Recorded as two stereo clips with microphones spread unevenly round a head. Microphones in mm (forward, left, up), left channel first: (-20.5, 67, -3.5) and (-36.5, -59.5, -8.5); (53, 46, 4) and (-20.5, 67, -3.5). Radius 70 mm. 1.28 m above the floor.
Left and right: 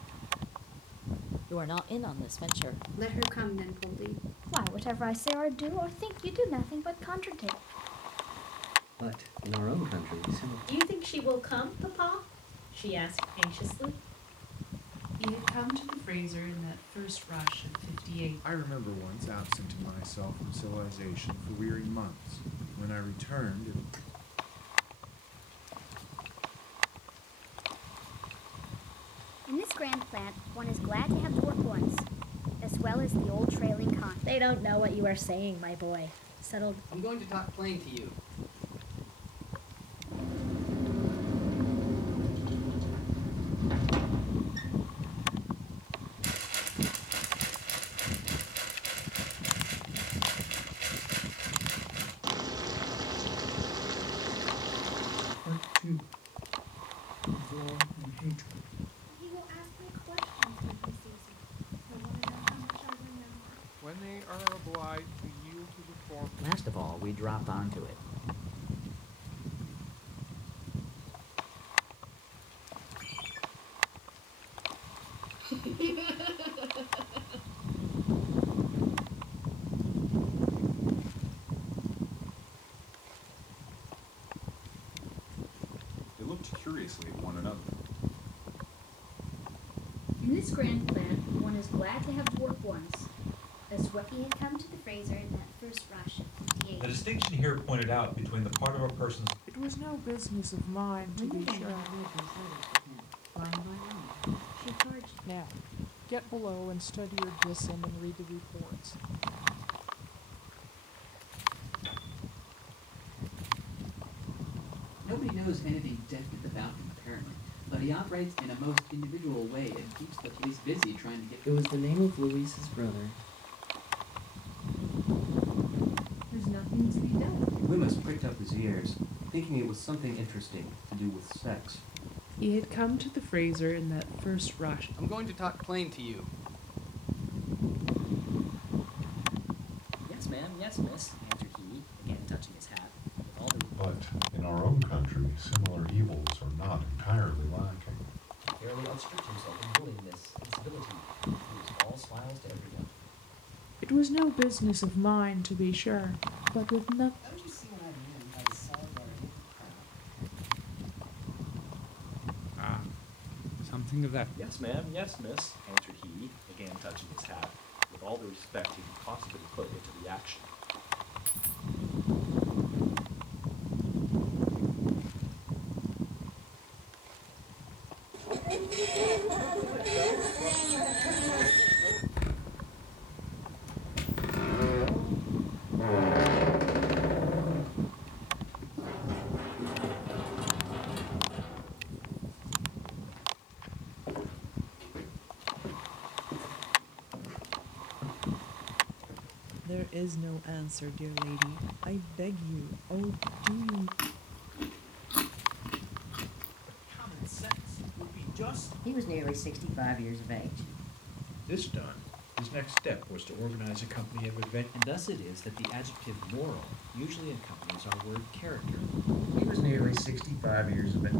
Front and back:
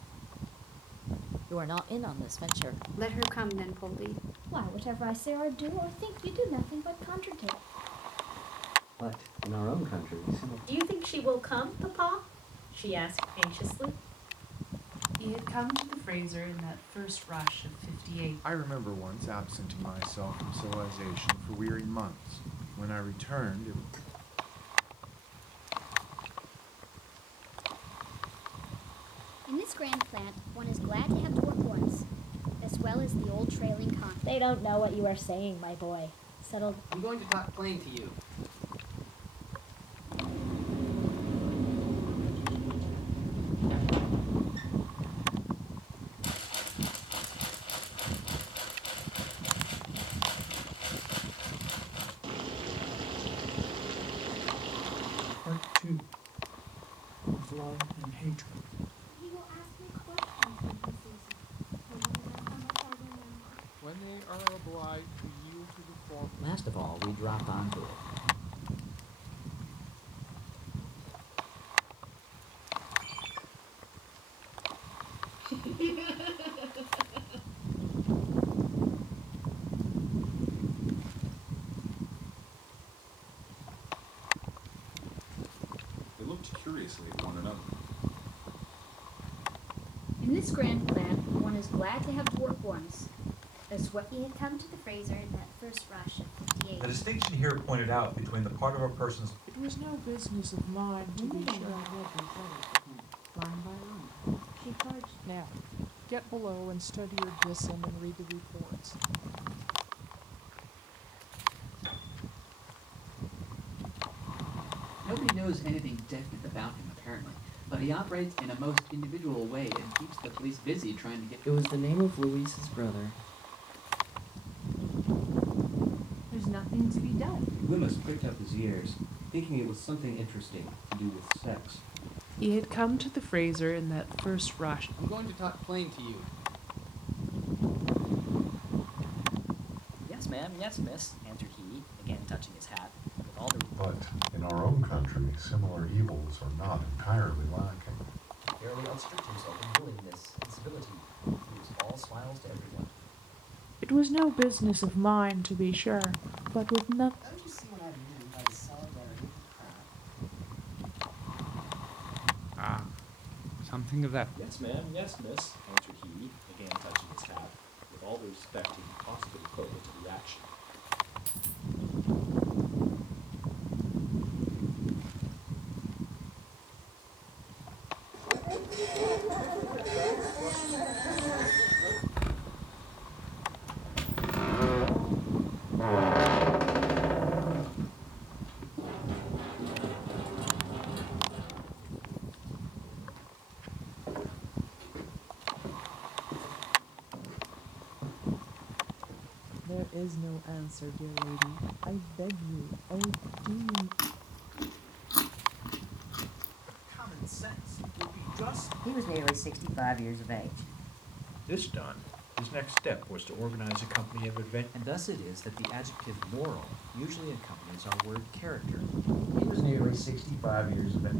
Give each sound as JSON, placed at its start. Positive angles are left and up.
{"t": 1.5, "sound": "a woman speaking", "azimuth_deg": 135, "distance_m": 0.7}
{"t": 3.0, "sound": "a woman speaking", "azimuth_deg": 55, "distance_m": 1.8}
{"t": 4.5, "sound": "a woman speaking", "azimuth_deg": 175, "distance_m": 1.5}
{"t": 9.0, "sound": "a man speaking", "azimuth_deg": -100, "distance_m": 1.5}
{"t": 10.7, "sound": "a woman speaking", "azimuth_deg": 95, "distance_m": 4.0}
{"t": 15.2, "sound": "a woman speaking", "azimuth_deg": 100, "distance_m": 5.0}
{"t": 18.4, "sound": "a man speaking", "azimuth_deg": 90, "distance_m": 1.4}
{"t": 23.9, "sound": "keys jangling", "azimuth_deg": -145, "distance_m": 2.5}
{"t": 29.5, "sound": "a woman speaking", "azimuth_deg": 160, "distance_m": 0.7}
{"t": 34.3, "sound": "a woman speaking", "azimuth_deg": -65, "distance_m": 0.6}
{"t": 36.9, "sound": "a man speaking", "azimuth_deg": 100, "distance_m": 4.0}
{"t": 40.1, "sound": "a sliding door", "azimuth_deg": -155, "distance_m": 1.5}
{"t": 46.2, "sound": "a rattle", "azimuth_deg": -65, "distance_m": 1.7}
{"t": 52.2, "sound": "boiling", "azimuth_deg": -155, "distance_m": 0.8}
{"t": 55.5, "sound": "a man speaking", "azimuth_deg": 80, "distance_m": 1.9}
{"t": 59.1, "sound": "a woman speaking", "azimuth_deg": -90, "distance_m": 2.5}
{"t": 63.8, "sound": "a man speaking", "azimuth_deg": -10, "distance_m": 0.8}
{"t": 66.4, "sound": "a man speaking", "azimuth_deg": -5, "distance_m": 1.1}
{"t": 73.0, "sound": "a ringtone", "azimuth_deg": 150, "distance_m": 3.5}
{"t": 75.4, "sound": "laughter", "azimuth_deg": -150, "distance_m": 2.0}
{"t": 86.2, "sound": "a man speaking", "azimuth_deg": 145, "distance_m": 3.0}
{"t": 90.2, "sound": "a woman speaking", "azimuth_deg": 60, "distance_m": 1.6}
{"t": 94.1, "sound": "a woman speaking", "azimuth_deg": 105, "distance_m": 2.5}
{"t": 96.8, "sound": "a man speaking", "azimuth_deg": 120, "distance_m": 6.0}
{"t": 99.5, "sound": "a woman speaking", "azimuth_deg": 155, "distance_m": 1.0}
{"t": 101.2, "sound": "a woman speaking", "azimuth_deg": -110, "distance_m": 1.3}
{"t": 105.3, "sound": "a woman speaking", "azimuth_deg": 135, "distance_m": 0.6}
{"t": 111.8, "sound": "a piano", "azimuth_deg": 120, "distance_m": 5.5}
{"t": 115.0, "sound": "a man speaking", "azimuth_deg": 85, "distance_m": 3.0}
{"t": 121.5, "sound": "a man speaking", "azimuth_deg": 50, "distance_m": 0.9}
{"t": 126.3, "sound": "a woman speaking", "azimuth_deg": 85, "distance_m": 1.5}
{"t": 127.7, "sound": "a man speaking", "azimuth_deg": -155, "distance_m": 2.0}
{"t": 132.4, "sound": "a woman speaking", "azimuth_deg": 70, "distance_m": 0.6}
{"t": 135.0, "sound": "a man speaking", "azimuth_deg": 170, "distance_m": 1.3}
{"t": 140.1, "sound": "a man speaking", "azimuth_deg": 60, "distance_m": 1.7}
{"t": 143.8, "sound": "a man speaking", "azimuth_deg": 120, "distance_m": 6.5}
{"t": 148.4, "sound": "a man speaking", "azimuth_deg": 120, "distance_m": 6.0}
{"t": 153.8, "sound": "a woman speaking", "azimuth_deg": 90, "distance_m": 0.5}
{"t": 157.2, "sound": "a man speaking", "azimuth_deg": 120, "distance_m": 6.0}
{"t": 162.6, "sound": "a man speaking", "azimuth_deg": 95, "distance_m": 0.6}
{"t": 164.4, "sound": "a man speaking", "azimuth_deg": 180, "distance_m": 2.5}
{"t": 171.3, "sound": "a dropped coin", "azimuth_deg": -175, "distance_m": 1.3}
{"t": 178.1, "sound": "a squeak", "azimuth_deg": -135, "distance_m": 0.8}
{"t": 182.1, "sound": "a door slam", "azimuth_deg": 60, "distance_m": 1.7}
{"t": 188.8, "sound": "running footsteps", "azimuth_deg": -160, "distance_m": 3.0}
{"t": 194.1, "sound": "footsteps", "azimuth_deg": 125, "distance_m": 5.5}
{"t": 199.7, "sound": "a woman speaking", "azimuth_deg": -125, "distance_m": 0.6}
{"t": 204.0, "sound": "chewing", "azimuth_deg": 10, "distance_m": 1.1}
{"t": 206.7, "sound": "a man speaking", "azimuth_deg": 120, "distance_m": 4.5}
{"t": 208.8, "sound": "a man speaking", "azimuth_deg": 45, "distance_m": 1.9}
{"t": 211.5, "sound": "a man speaking", "azimuth_deg": 50, "distance_m": 1.8}
{"t": 214.7, "sound": "a man speaking", "azimuth_deg": 115, "distance_m": 1.9}
{"t": 219.4, "sound": "a man speaking", "azimuth_deg": -85, "distance_m": 3.0}